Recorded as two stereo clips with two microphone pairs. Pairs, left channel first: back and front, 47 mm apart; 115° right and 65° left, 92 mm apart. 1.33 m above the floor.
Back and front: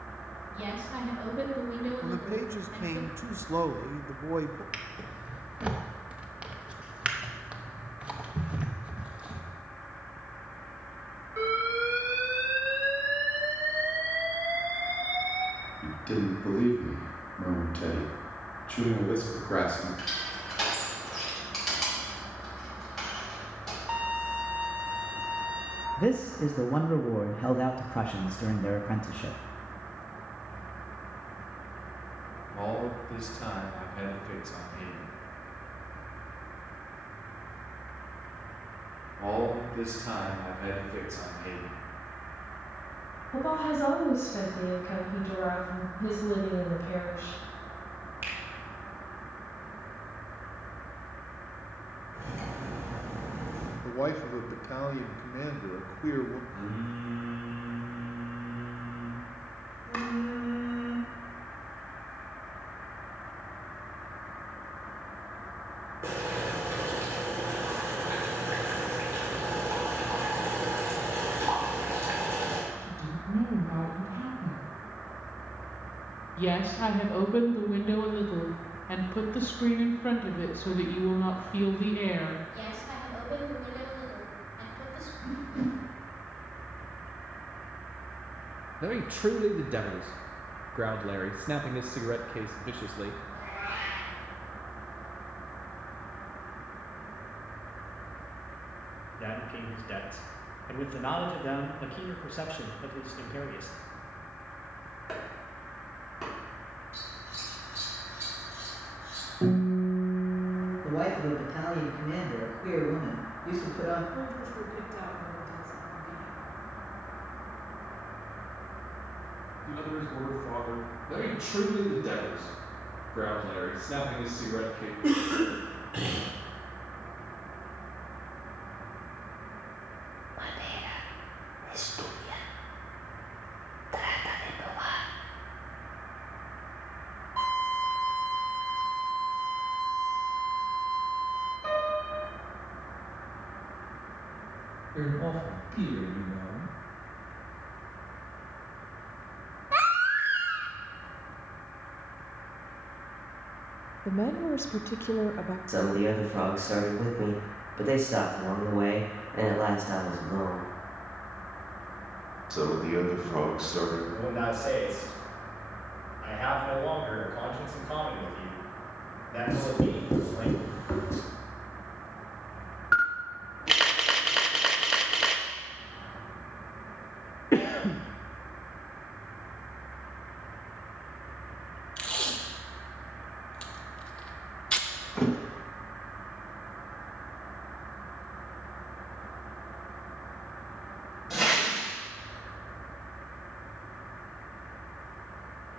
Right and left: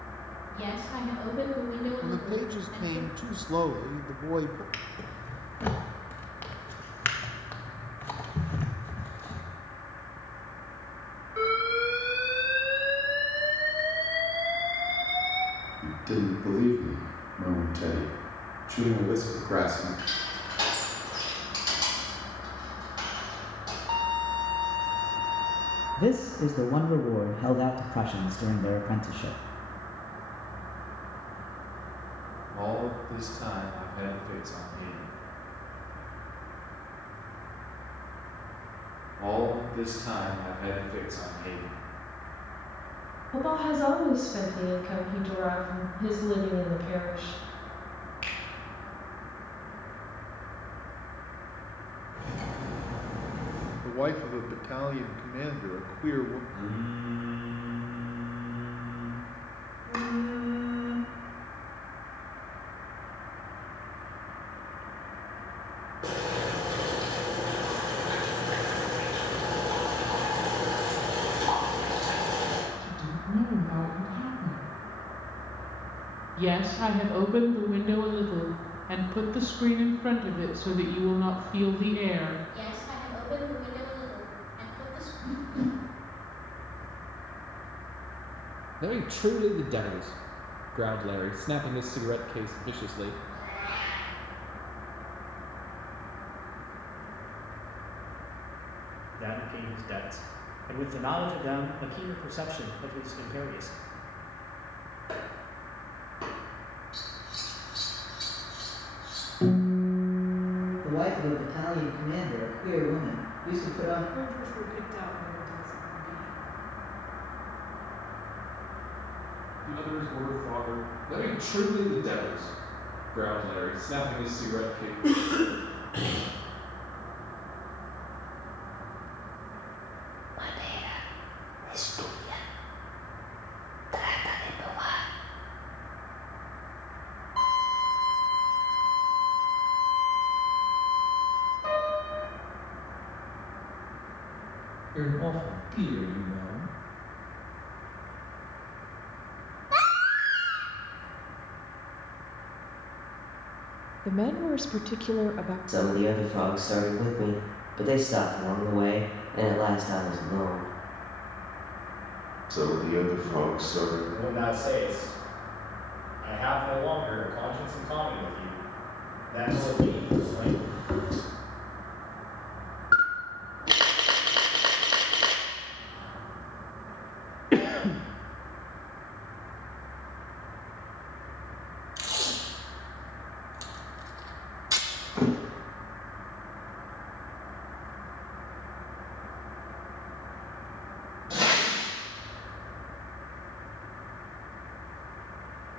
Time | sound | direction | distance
0.5 | a woman speaking | 50° right | 2.0 m
2.0 | a man speaking | 35° left | 0.5 m
4.7 | a drawer | 60° right | 0.8 m
11.4 | an alarm | 5° left | 2.5 m
15.8 | a man speaking | 120° left | 2 m
20.0 | crushing | 95° left | 4 m
23.9 | a violin | 65° left | 0.8 m
26.0 | a man speaking | 115° right | 0.6 m
32.5 | a man speaking | 105° left | 2.0 m
39.2 | a man speaking | 5° left | 2.5 m
43.3 | a woman speaking | 160° left | 1.9 m
48.2 | a finger snap | 45° right | 2 m
52.1 | cutlery clinking | straight ahead | 2 m
53.8 | a man speaking | 170° left | 0.9 m
56.5 | singing | 15° right | 5.5 m
59.9 | chopping | 120° left | 1.6 m
66.0 | boiling | 20° left | 3 m
72.8 | a woman speaking | 20° left | 1.3 m
76.4 | a woman speaking | 130° left | 1.4 m
82.5 | a woman speaking | 15° right | 5 m
85.2 | a whoosh | 70° left | 3.5 m
88.8 | a man speaking | 65° left | 0.5 m
93.3 | a cat meowing | 35° left | 3 m
99.2 | a man speaking | 120° left | 1.5 m
105.1 | chopping | 90° left | 3.5 m
106.9 | scissors | 30° right | 3.5 m
109.4 | a guitar | 25° right | 2 m
110.8 | a man speaking | 85° left | 1.8 m
114.1 | a woman speaking | 15° right | 3 m
119.7 | a man speaking | 130° left | 2.5 m
121.1 | a man speaking | 75° left | 2.5 m
125.0 | a cough | 50° right | 3 m
130.4 | whispering | 15° left | 0.6 m
137.4 | a violin | 35° right | 4.5 m
141.6 | a piano | 105° left | 5 m
144.9 | a man speaking | 25° right | 3 m
149.7 | a baby crying | 25° left | 0.7 m
154.1 | a woman speaking | 165° left | 0.7 m
155.7 | a man speaking | 30° left | 1.8 m
162.5 | a man speaking | 80° left | 2 m
164.1 | a man speaking | 90° left | 5 m
169.5 | writing | 160° left | 2 m
172.9 | a camera shutter | 80° left | 0.8 m
177.5 | a cough | 160° left | 0.5 m
182.0 | tape being pulled | 115° left | 0.9 m
185.2 | a thud | 105° left | 1.6 m
191.3 | a whoosh | 90° left | 5 m